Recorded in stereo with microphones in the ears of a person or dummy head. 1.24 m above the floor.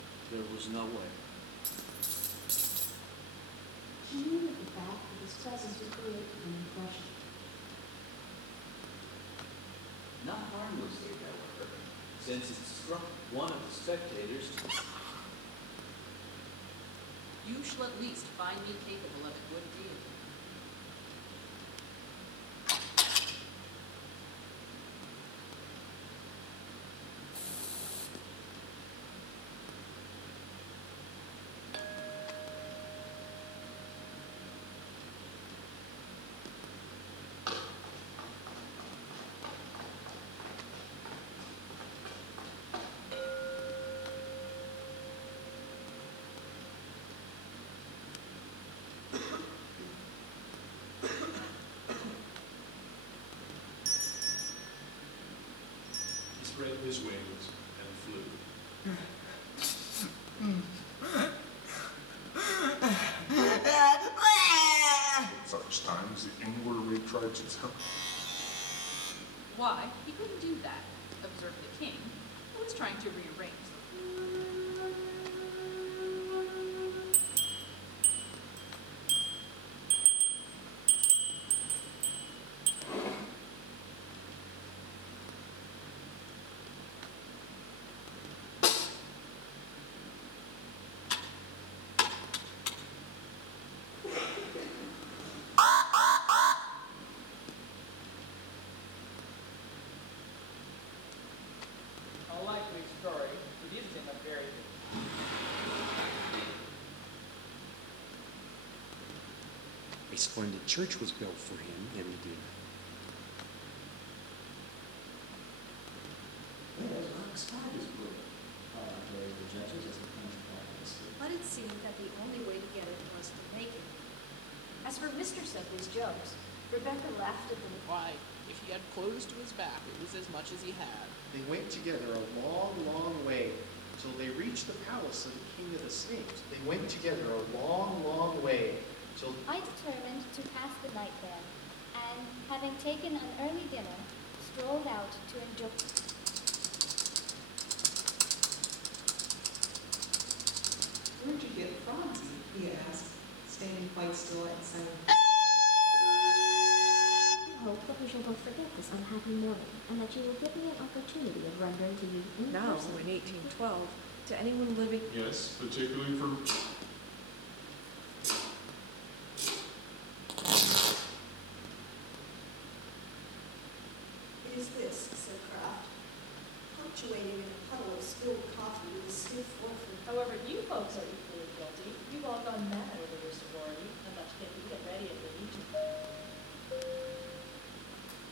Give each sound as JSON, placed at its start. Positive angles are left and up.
{"t": 0.3, "sound": "a man speaking", "side_deg": -40, "distance_m": 1.1}
{"t": 1.6, "sound": "a dropped coin", "side_deg": -25, "distance_m": 0.9}
{"t": 4.0, "sound": "a woman speaking", "side_deg": 15, "distance_m": 3.0}
{"t": 10.2, "sound": "a man speaking", "side_deg": 30, "distance_m": 4.5}
{"t": 14.6, "sound": "a squeak", "side_deg": -10, "distance_m": 0.7}
{"t": 17.4, "sound": "a woman speaking", "side_deg": -60, "distance_m": 1.8}
{"t": 22.7, "sound": "a camera shutter", "side_deg": 70, "distance_m": 1.9}
{"t": 27.3, "sound": "a hiss", "side_deg": 5, "distance_m": 0.5}
{"t": 31.7, "sound": "a clink", "side_deg": -40, "distance_m": 0.7}
{"t": 37.5, "sound": "running footsteps", "side_deg": -75, "distance_m": 8.5}
{"t": 43.1, "sound": "a clink", "side_deg": -50, "distance_m": 3.5}
{"t": 49.1, "sound": "a cough", "side_deg": -70, "distance_m": 1.6}
{"t": 53.9, "sound": "a doorbell", "side_deg": -80, "distance_m": 10.0}
{"t": 56.4, "sound": "a man speaking", "side_deg": -55, "distance_m": 5.0}
{"t": 58.9, "sound": "crying", "side_deg": 75, "distance_m": 1.3}
{"t": 65.3, "sound": "a man speaking", "side_deg": 40, "distance_m": 2.0}
{"t": 67.8, "sound": "a buzzer", "side_deg": -25, "distance_m": 1.1}
{"t": 69.5, "sound": "a woman speaking", "side_deg": 75, "distance_m": 2.5}
{"t": 73.9, "sound": "a flute", "side_deg": -75, "distance_m": 4.0}
{"t": 77.1, "sound": "a bell", "side_deg": -75, "distance_m": 2.0}
{"t": 82.8, "sound": "a drawer", "side_deg": 15, "distance_m": 1.6}
{"t": 88.6, "sound": "a snare drum", "side_deg": 65, "distance_m": 2.0}
{"t": 91.1, "sound": "typing on a keyboard", "side_deg": 75, "distance_m": 1.6}
{"t": 93.9, "sound": "a cough", "side_deg": 15, "distance_m": 3.5}
{"t": 95.6, "sound": "an alarm", "side_deg": -70, "distance_m": 1.0}
{"t": 102.3, "sound": "a woman speaking", "side_deg": 15, "distance_m": 7.0}
{"t": 104.7, "sound": "a sliding door", "side_deg": -75, "distance_m": 7.5}
{"t": 110.1, "sound": "a man speaking", "side_deg": -45, "distance_m": 0.7}
{"t": 116.7, "sound": "a man speaking", "side_deg": -30, "distance_m": 9.0}
{"t": 121.2, "sound": "a woman speaking", "side_deg": -70, "distance_m": 1.9}
{"t": 124.8, "sound": "a woman speaking", "side_deg": 55, "distance_m": 3.0}
{"t": 127.9, "sound": "a man speaking", "side_deg": -25, "distance_m": 0.6}
{"t": 131.3, "sound": "a man speaking", "side_deg": -65, "distance_m": 2.0}
{"t": 136.5, "sound": "a man speaking", "side_deg": 40, "distance_m": 4.5}
{"t": 139.5, "sound": "a woman speaking", "side_deg": 25, "distance_m": 1.9}
{"t": 145.8, "sound": "typing on a keyboard", "side_deg": -70, "distance_m": 0.8}
{"t": 151.2, "sound": "a woman speaking", "side_deg": -55, "distance_m": 3.5}
{"t": 155.1, "sound": "a scream", "side_deg": 65, "distance_m": 1.4}
{"t": 157.5, "sound": "a woman speaking", "side_deg": 65, "distance_m": 1.1}
{"t": 162.5, "sound": "a woman speaking", "side_deg": -60, "distance_m": 1.1}
{"t": 165.1, "sound": "a man speaking", "side_deg": -25, "distance_m": 5.5}
{"t": 166.4, "sound": "chopping", "side_deg": -80, "distance_m": 4.5}
{"t": 170.3, "sound": "tearing paper", "side_deg": -30, "distance_m": 1.2}
{"t": 174.4, "sound": "a woman speaking", "side_deg": -55, "distance_m": 4.5}
{"t": 180.1, "sound": "a woman speaking", "side_deg": 0, "distance_m": 5.5}
{"t": 185.7, "sound": "a chime", "side_deg": 20, "distance_m": 1.9}